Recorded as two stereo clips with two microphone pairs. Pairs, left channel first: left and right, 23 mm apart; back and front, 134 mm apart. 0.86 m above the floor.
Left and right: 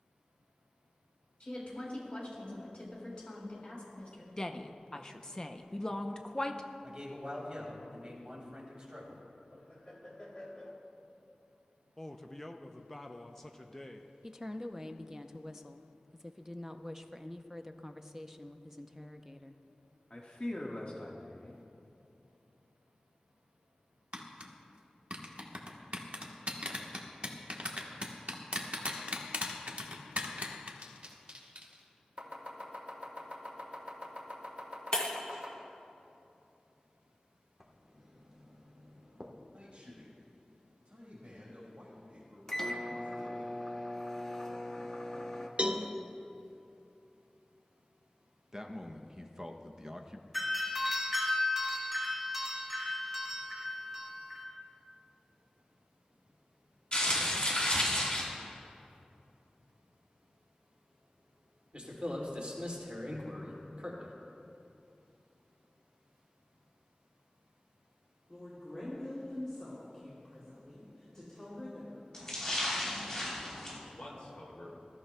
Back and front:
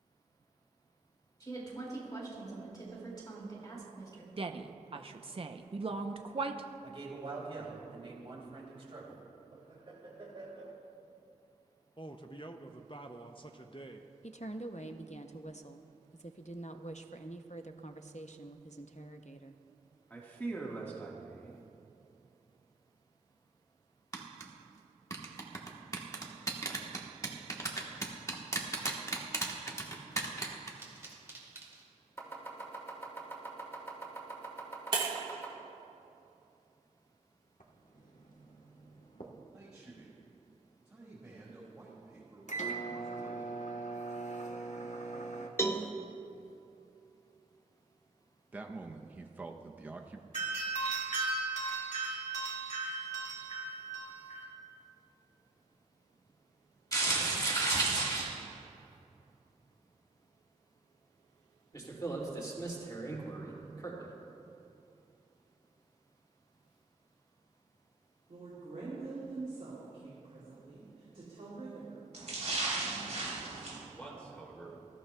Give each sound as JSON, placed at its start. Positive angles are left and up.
{"t": 1.4, "sound": "a woman speaking", "azimuth_deg": 120, "distance_m": 3.5}
{"t": 4.4, "sound": "a woman speaking", "azimuth_deg": 40, "distance_m": 0.7}
{"t": 6.8, "sound": "a man speaking", "azimuth_deg": -40, "distance_m": 3.0}
{"t": 9.5, "sound": "laughter", "azimuth_deg": 50, "distance_m": 4.0}
{"t": 12.0, "sound": "a man speaking", "azimuth_deg": 160, "distance_m": 0.5}
{"t": 14.2, "sound": "a woman speaking", "azimuth_deg": -160, "distance_m": 0.6}
{"t": 20.1, "sound": "a man speaking", "azimuth_deg": 110, "distance_m": 1.3}
{"t": 24.1, "sound": "tapping", "azimuth_deg": -110, "distance_m": 1.2}
{"t": 30.8, "sound": "a pop", "azimuth_deg": -70, "distance_m": 2.5}
{"t": 32.2, "sound": "chopping", "azimuth_deg": -105, "distance_m": 2.5}
{"t": 34.9, "sound": "breaking glass", "azimuth_deg": 55, "distance_m": 1.8}
{"t": 37.6, "sound": "writing", "azimuth_deg": -170, "distance_m": 1.3}
{"t": 39.5, "sound": "a man speaking", "azimuth_deg": -70, "distance_m": 5.0}
{"t": 42.5, "sound": "a microwave", "azimuth_deg": 160, "distance_m": 0.8}
{"t": 45.6, "sound": "a cowbell", "azimuth_deg": -110, "distance_m": 0.6}
{"t": 48.5, "sound": "a man speaking", "azimuth_deg": -60, "distance_m": 0.6}
{"t": 50.3, "sound": "a doorbell", "azimuth_deg": -170, "distance_m": 2.0}
{"t": 56.9, "sound": "crumpling", "azimuth_deg": 120, "distance_m": 2.5}
{"t": 61.7, "sound": "a man speaking", "azimuth_deg": -115, "distance_m": 2.5}
{"t": 68.3, "sound": "a woman speaking", "azimuth_deg": 30, "distance_m": 2.5}
{"t": 72.1, "sound": "a splash", "azimuth_deg": 30, "distance_m": 3.5}
{"t": 74.0, "sound": "a man speaking", "azimuth_deg": 100, "distance_m": 2.5}